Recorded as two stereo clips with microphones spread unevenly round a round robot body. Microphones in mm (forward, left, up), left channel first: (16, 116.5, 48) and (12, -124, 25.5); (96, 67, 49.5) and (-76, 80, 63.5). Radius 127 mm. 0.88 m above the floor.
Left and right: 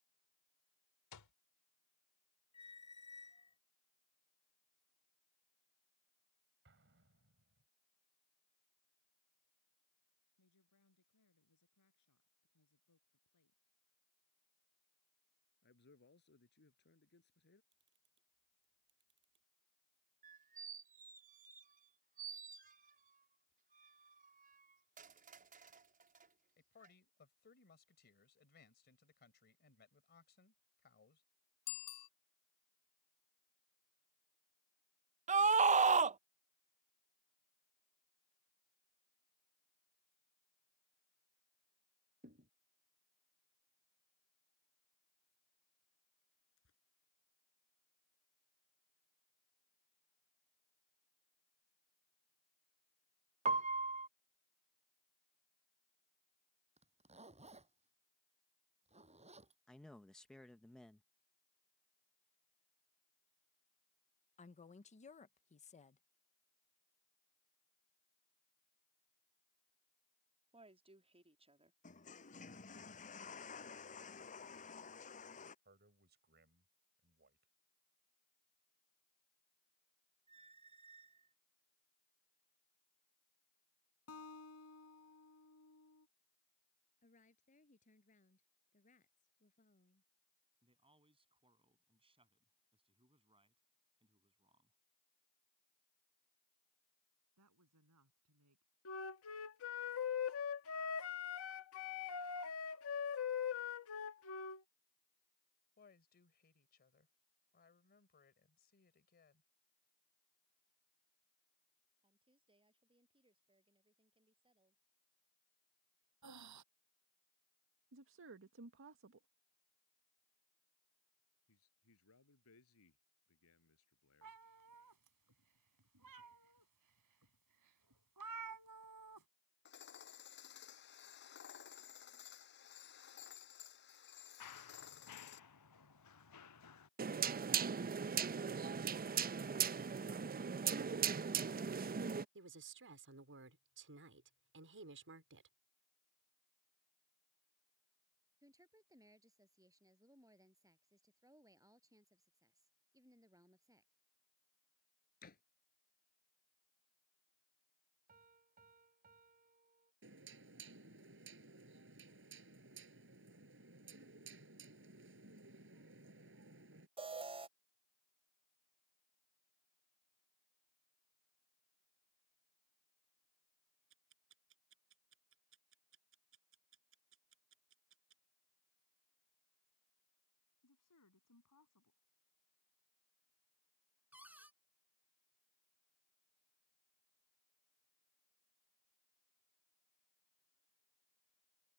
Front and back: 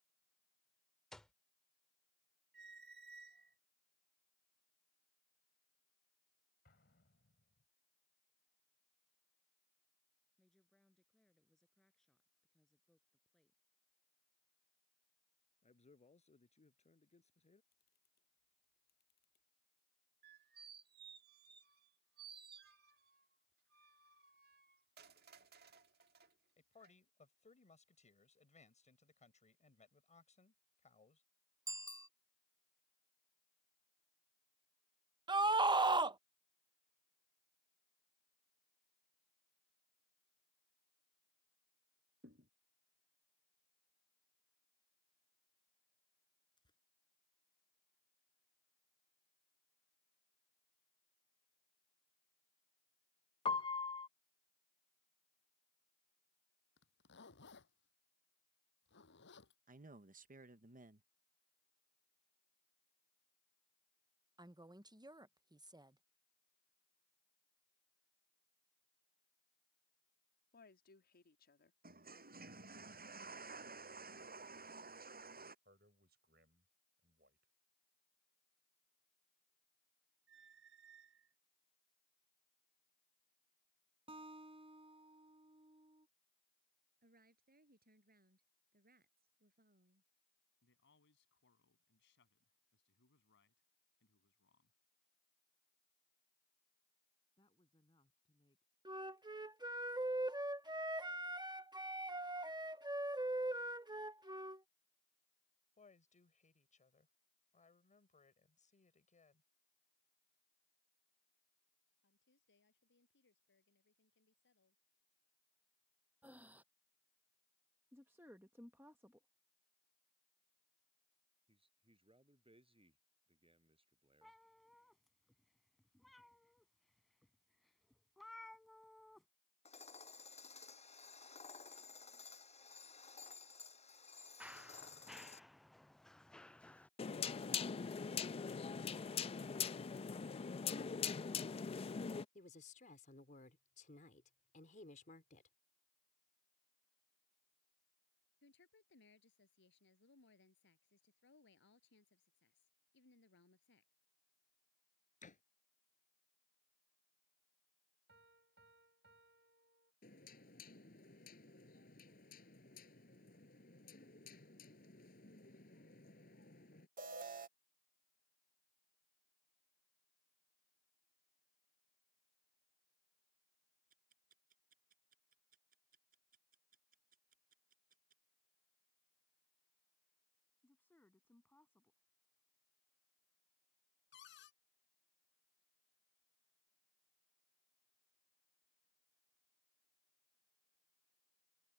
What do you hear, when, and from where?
1.1 s an alarm clock: 85° left
2.5 s a squeak: 155° left
6.7 s an explosion: 50° right
10.4 s a woman speaking: 85° left
15.6 s a man speaking: 45° left
17.7 s a camera shutter: 50° right
20.2 s a squeak: 145° right
26.6 s a man speaking: 40° left
31.7 s a bicycle bell: 105° left
35.3 s a scream: 125° right
42.2 s a thud: 145° right
46.6 s tearing paper: 60° left
53.5 s a piano: 45° right
56.8 s a zipper: 30° right
59.7 s a man speaking: straight behind
64.4 s a woman speaking: 125° left
70.5 s a woman speaking: 30° right
71.8 s a toilet flushing: 150° left
75.7 s a man speaking: 140° right
80.3 s a squeak: 155° right
84.1 s a guitar: 120° left
87.0 s a woman speaking: 150° left
90.6 s a man speaking: 25° right
97.4 s a woman speaking: 75° right
98.8 s a flute: 110° left
105.8 s a woman speaking: 40° left
112.0 s a woman speaking: 20° right
116.2 s breathing: 100° right
117.9 s a woman speaking: 105° right
121.5 s a man speaking: 120° left
124.2 s a cat meowing: 95° right
129.7 s hammering: 45° left
134.4 s running footsteps: 95° left; by 136.9 s 80° left
137.0 s knocking: 50° right
142.3 s a woman speaking: 55° right
148.4 s a woman speaking: 15° right
155.2 s a door slam: 35° left
158.1 s a piano: 145° right
160.0 s knocking: 50° right
167.0 s an alarm: 150° right
173.9 s ticking: 130° right
180.6 s a woman speaking: 75° left
184.1 s a cupboard door: 5° right